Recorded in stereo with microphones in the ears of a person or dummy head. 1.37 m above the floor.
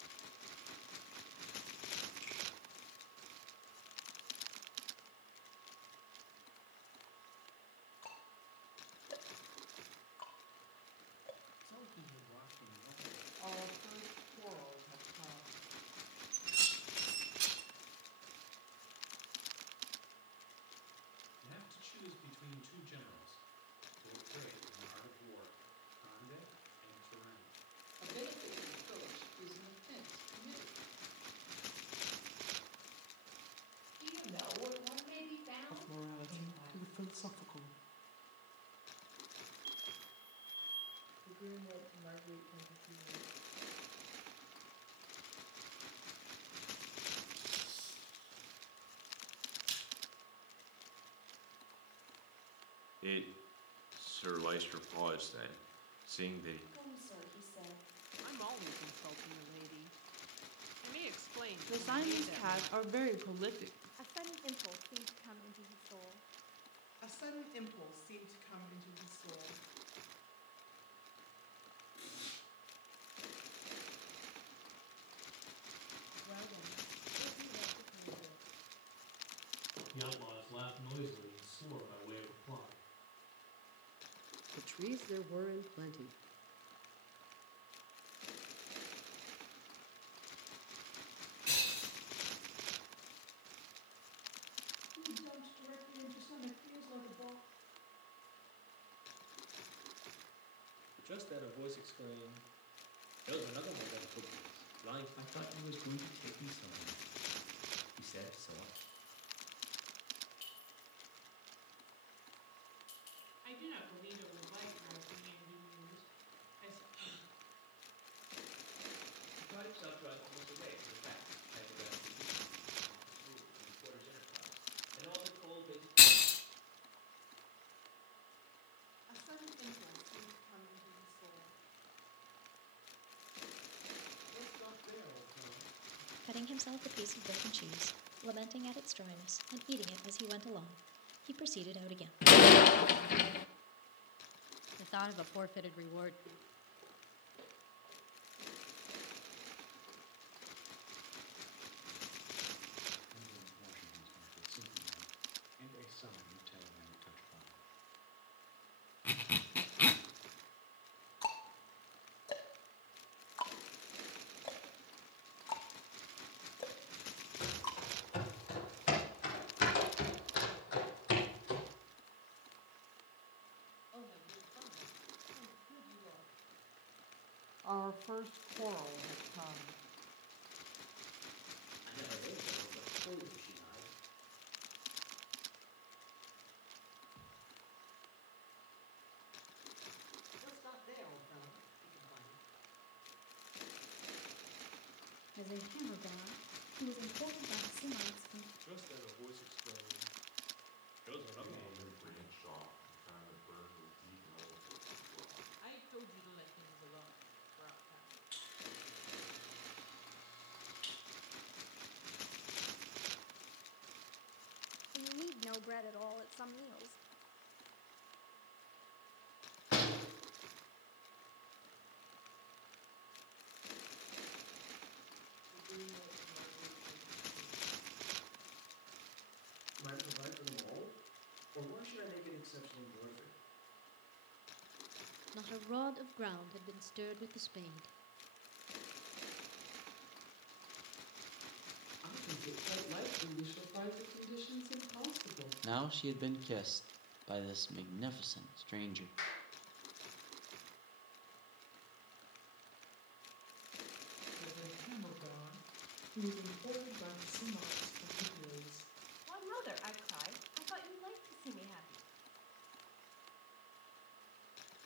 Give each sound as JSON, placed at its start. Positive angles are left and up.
{"t": 2.2, "sound": "a finger snap", "side_deg": 70, "distance_m": 4.5}
{"t": 8.0, "sound": "ticking", "side_deg": 15, "distance_m": 1.2}
{"t": 11.7, "sound": "a man speaking", "side_deg": 75, "distance_m": 2.0}
{"t": 13.4, "sound": "a woman speaking", "side_deg": -10, "distance_m": 2.0}
{"t": 16.3, "sound": "dishes clattering", "side_deg": -60, "distance_m": 1.6}
{"t": 21.4, "sound": "a man speaking", "side_deg": 75, "distance_m": 5.0}
{"t": 28.0, "sound": "a woman speaking", "side_deg": -30, "distance_m": 5.5}
{"t": 34.0, "sound": "a woman speaking", "side_deg": -15, "distance_m": 8.0}
{"t": 35.7, "sound": "a woman speaking", "side_deg": 35, "distance_m": 1.6}
{"t": 39.6, "sound": "an explosion", "side_deg": -50, "distance_m": 0.7}
{"t": 41.2, "sound": "a woman speaking", "side_deg": -15, "distance_m": 7.0}
{"t": 47.4, "sound": "tape being pulled", "side_deg": -45, "distance_m": 7.0}
{"t": 53.0, "sound": "a man speaking", "side_deg": -80, "distance_m": 1.2}
{"t": 56.7, "sound": "a woman speaking", "side_deg": 25, "distance_m": 5.0}
{"t": 58.2, "sound": "a woman speaking", "side_deg": -80, "distance_m": 0.8}
{"t": 61.7, "sound": "a woman speaking", "side_deg": -70, "distance_m": 0.9}
{"t": 64.0, "sound": "a woman speaking", "side_deg": -10, "distance_m": 0.9}
{"t": 67.0, "sound": "a woman speaking", "side_deg": 55, "distance_m": 3.0}
{"t": 71.9, "sound": "tearing paper", "side_deg": 30, "distance_m": 8.0}
{"t": 76.2, "sound": "a woman speaking", "side_deg": 75, "distance_m": 1.1}
{"t": 78.1, "sound": "footsteps", "side_deg": -25, "distance_m": 2.5}
{"t": 79.9, "sound": "a man speaking", "side_deg": 30, "distance_m": 6.0}
{"t": 84.6, "sound": "a woman speaking", "side_deg": -70, "distance_m": 0.6}
{"t": 91.5, "sound": "breaking glass", "side_deg": 40, "distance_m": 6.5}
{"t": 95.0, "sound": "a woman speaking", "side_deg": 40, "distance_m": 5.0}
{"t": 101.0, "sound": "a man speaking", "side_deg": -50, "distance_m": 2.5}
{"t": 105.2, "sound": "a man speaking", "side_deg": 60, "distance_m": 2.5}
{"t": 108.8, "sound": "a clink", "side_deg": 65, "distance_m": 5.0}
{"t": 113.4, "sound": "a woman speaking", "side_deg": -55, "distance_m": 5.5}
{"t": 116.9, "sound": "a gasp", "side_deg": -50, "distance_m": 4.0}
{"t": 119.4, "sound": "a man speaking", "side_deg": -15, "distance_m": 4.5}
{"t": 126.0, "sound": "breaking glass", "side_deg": 55, "distance_m": 1.2}
{"t": 129.1, "sound": "a woman speaking", "side_deg": -25, "distance_m": 5.0}
{"t": 134.3, "sound": "a man speaking", "side_deg": 90, "distance_m": 4.5}
{"t": 136.2, "sound": "a woman speaking", "side_deg": -35, "distance_m": 0.6}
{"t": 142.2, "sound": "a door slam", "side_deg": 50, "distance_m": 0.7}
{"t": 144.8, "sound": "a woman speaking", "side_deg": 70, "distance_m": 0.5}
{"t": 146.2, "sound": "footsteps", "side_deg": -45, "distance_m": 5.5}
{"t": 153.1, "sound": "a man speaking", "side_deg": 5, "distance_m": 3.0}
{"t": 159.1, "sound": "a zipper", "side_deg": 10, "distance_m": 0.7}
{"t": 161.2, "sound": "ticking", "side_deg": 25, "distance_m": 1.0}
{"t": 167.4, "sound": "running footsteps", "side_deg": 35, "distance_m": 4.5}
{"t": 173.9, "sound": "a man speaking", "side_deg": 5, "distance_m": 8.0}
{"t": 177.6, "sound": "a woman speaking", "side_deg": -30, "distance_m": 1.1}
{"t": 181.8, "sound": "a man speaking", "side_deg": 55, "distance_m": 2.5}
{"t": 187.2, "sound": "a thud", "side_deg": -50, "distance_m": 8.0}
{"t": 190.4, "sound": "a man speaking", "side_deg": 50, "distance_m": 4.5}
{"t": 195.4, "sound": "a woman speaking", "side_deg": 45, "distance_m": 1.1}
{"t": 198.5, "sound": "a man speaking", "side_deg": 0, "distance_m": 3.0}
{"t": 201.4, "sound": "a man speaking", "side_deg": 25, "distance_m": 5.0}
{"t": 205.6, "sound": "a woman speaking", "side_deg": 70, "distance_m": 2.0}
{"t": 208.3, "sound": "a buzzer", "side_deg": 5, "distance_m": 6.0}
{"t": 214.9, "sound": "a woman speaking", "side_deg": 45, "distance_m": 0.5}
{"t": 219.7, "sound": "a door slam", "side_deg": 85, "distance_m": 6.0}
{"t": 225.5, "sound": "a woman speaking", "side_deg": -40, "distance_m": 7.0}
{"t": 229.8, "sound": "a man speaking", "side_deg": 75, "distance_m": 5.0}
{"t": 235.3, "sound": "a woman speaking", "side_deg": -45, "distance_m": 0.6}
{"t": 242.0, "sound": "a woman speaking", "side_deg": 85, "distance_m": 4.0}
{"t": 245.6, "sound": "a man speaking", "side_deg": -30, "distance_m": 1.0}
{"t": 249.2, "sound": "a clap", "side_deg": 75, "distance_m": 3.0}
{"t": 254.4, "sound": "a woman speaking", "side_deg": 30, "distance_m": 6.0}
{"t": 259.3, "sound": "a woman speaking", "side_deg": 10, "distance_m": 2.5}